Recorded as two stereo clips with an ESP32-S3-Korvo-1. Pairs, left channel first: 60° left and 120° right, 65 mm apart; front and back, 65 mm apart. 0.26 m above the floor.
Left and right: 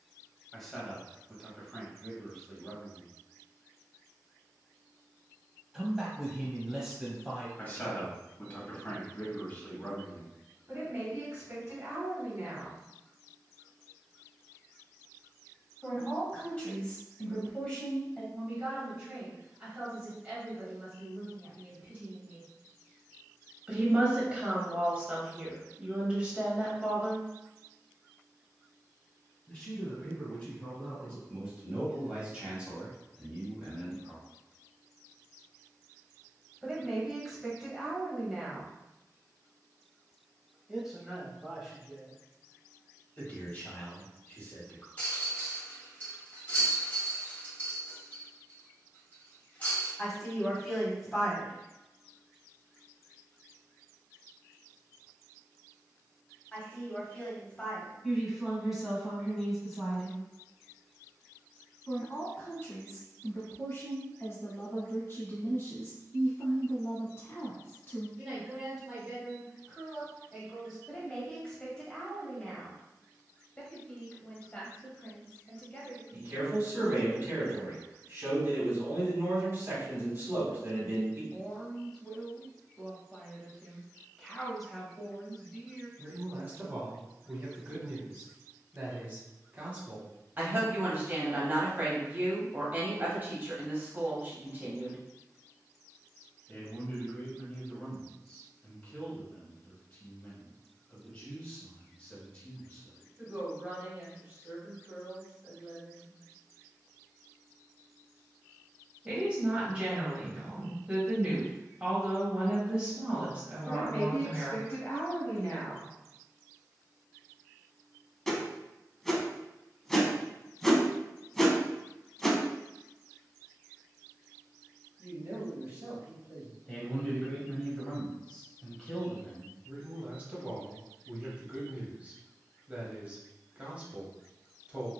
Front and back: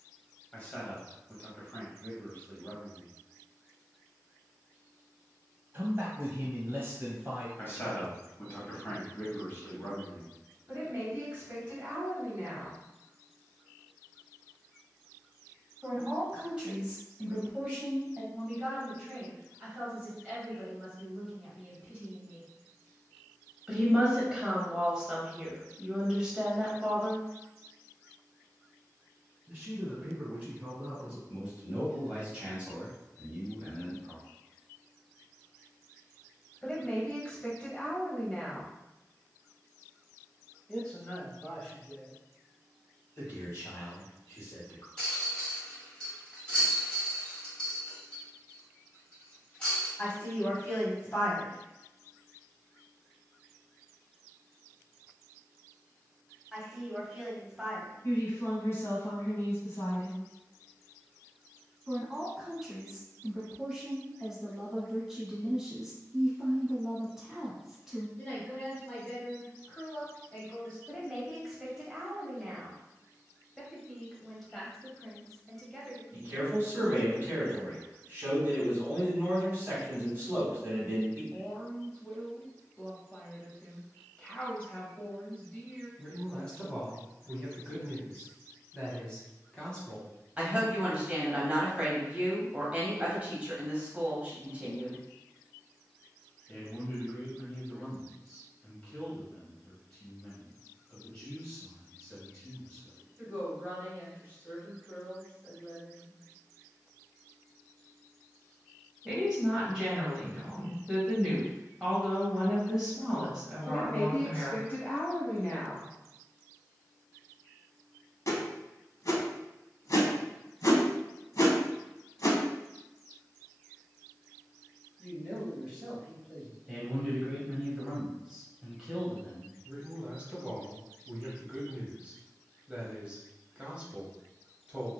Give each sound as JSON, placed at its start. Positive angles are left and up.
{"t": 0.5, "sound": "a man speaking", "azimuth_deg": -25, "distance_m": 1.0}
{"t": 5.7, "sound": "a man speaking", "azimuth_deg": 165, "distance_m": 1.2}
{"t": 7.6, "sound": "a man speaking", "azimuth_deg": 10, "distance_m": 1.4}
{"t": 10.7, "sound": "a woman speaking", "azimuth_deg": -135, "distance_m": 1.9}
{"t": 15.8, "sound": "a woman speaking", "azimuth_deg": 115, "distance_m": 1.4}
{"t": 18.3, "sound": "a woman speaking", "azimuth_deg": -145, "distance_m": 1.5}
{"t": 23.7, "sound": "a woman speaking", "azimuth_deg": -135, "distance_m": 0.9}
{"t": 29.5, "sound": "a man speaking", "azimuth_deg": 120, "distance_m": 1.4}
{"t": 31.3, "sound": "a man speaking", "azimuth_deg": -150, "distance_m": 1.5}
{"t": 36.6, "sound": "a woman speaking", "azimuth_deg": -45, "distance_m": 0.9}
{"t": 40.7, "sound": "a man speaking", "azimuth_deg": -50, "distance_m": 1.1}
{"t": 43.2, "sound": "a man speaking", "azimuth_deg": 15, "distance_m": 1.7}
{"t": 45.0, "sound": "a rattle", "azimuth_deg": 60, "distance_m": 1.4}
{"t": 50.0, "sound": "a woman speaking", "azimuth_deg": -30, "distance_m": 1.4}
{"t": 56.5, "sound": "a woman speaking", "azimuth_deg": 110, "distance_m": 1.0}
{"t": 58.0, "sound": "a woman speaking", "azimuth_deg": -35, "distance_m": 1.5}
{"t": 61.9, "sound": "a woman speaking", "azimuth_deg": 95, "distance_m": 1.5}
{"t": 68.2, "sound": "a woman speaking", "azimuth_deg": -45, "distance_m": 1.4}
{"t": 70.9, "sound": "a woman speaking", "azimuth_deg": 110, "distance_m": 1.1}
{"t": 73.6, "sound": "a woman speaking", "azimuth_deg": 80, "distance_m": 0.9}
{"t": 76.1, "sound": "a man speaking", "azimuth_deg": -135, "distance_m": 1.8}
{"t": 81.3, "sound": "a woman speaking", "azimuth_deg": -25, "distance_m": 1.0}
{"t": 86.0, "sound": "a man speaking", "azimuth_deg": -70, "distance_m": 1.3}
{"t": 90.4, "sound": "a woman speaking", "azimuth_deg": -130, "distance_m": 1.1}
{"t": 96.5, "sound": "a man speaking", "azimuth_deg": 50, "distance_m": 1.3}
{"t": 103.2, "sound": "a woman speaking", "azimuth_deg": -150, "distance_m": 1.9}
{"t": 109.0, "sound": "a woman speaking", "azimuth_deg": -110, "distance_m": 1.2}
{"t": 113.7, "sound": "a woman speaking", "azimuth_deg": 40, "distance_m": 1.2}
{"t": 118.3, "sound": "a whoosh", "azimuth_deg": -25, "distance_m": 0.6}
{"t": 125.0, "sound": "a man speaking", "azimuth_deg": -110, "distance_m": 1.9}
{"t": 126.7, "sound": "a man speaking", "azimuth_deg": 115, "distance_m": 1.3}
{"t": 129.7, "sound": "a man speaking", "azimuth_deg": -140, "distance_m": 1.0}